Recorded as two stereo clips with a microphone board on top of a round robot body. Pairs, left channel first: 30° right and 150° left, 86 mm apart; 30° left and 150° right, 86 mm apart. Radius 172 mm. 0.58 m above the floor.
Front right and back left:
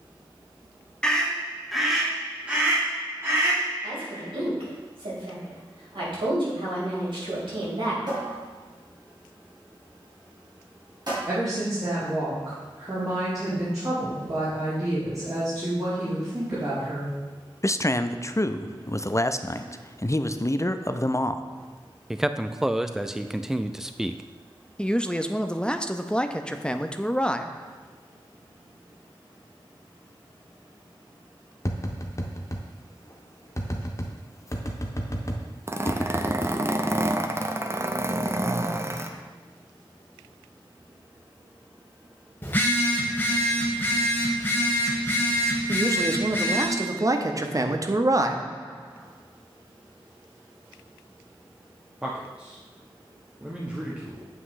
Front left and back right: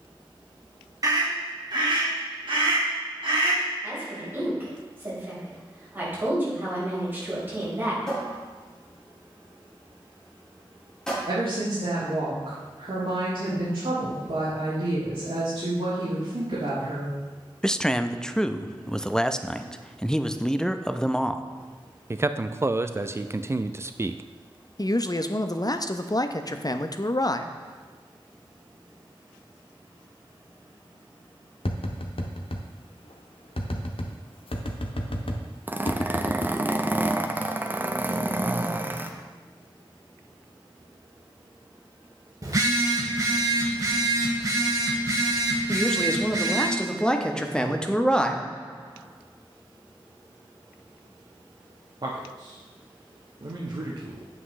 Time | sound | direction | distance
1.0 | a scream | 110° right | 2 m
3.8 | a woman speaking | 145° left | 3.5 m
8.1 | a cupboard door | 115° left | 3 m
11.3 | a woman speaking | 160° right | 3.5 m
17.6 | a man speaking | 45° right | 0.6 m
22.1 | a man speaking | 130° right | 0.6 m
24.8 | a man speaking | 45° left | 0.7 m
31.6 | tapping | 25° left | 0.8 m
35.7 | a zipper | 165° left | 0.9 m
42.4 | a phone buzzing | 100° right | 1.0 m
45.7 | a man speaking | 110° left | 1.0 m
52.0 | a man speaking | 135° right | 1.2 m